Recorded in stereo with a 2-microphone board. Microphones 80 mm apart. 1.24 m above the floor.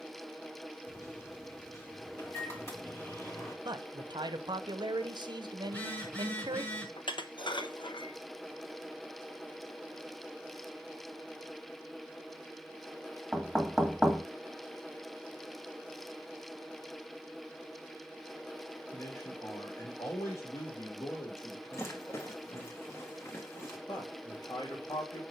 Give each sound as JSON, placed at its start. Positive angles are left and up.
{"t": 0.9, "sound": "a microwave", "side_deg": 35, "distance_m": 1.4}
{"t": 3.6, "sound": "a man speaking", "side_deg": -65, "distance_m": 0.7}
{"t": 5.7, "sound": "a phone buzzing", "side_deg": 20, "distance_m": 2.0}
{"t": 7.0, "sound": "dishes clattering", "side_deg": 75, "distance_m": 0.6}
{"t": 13.3, "sound": "knocking", "side_deg": 0, "distance_m": 2.0}
{"t": 18.9, "sound": "a man speaking", "side_deg": 40, "distance_m": 1.9}
{"t": 21.7, "sound": "a rattle", "side_deg": 35, "distance_m": 1.3}
{"t": 23.9, "sound": "a man speaking", "side_deg": 70, "distance_m": 2.5}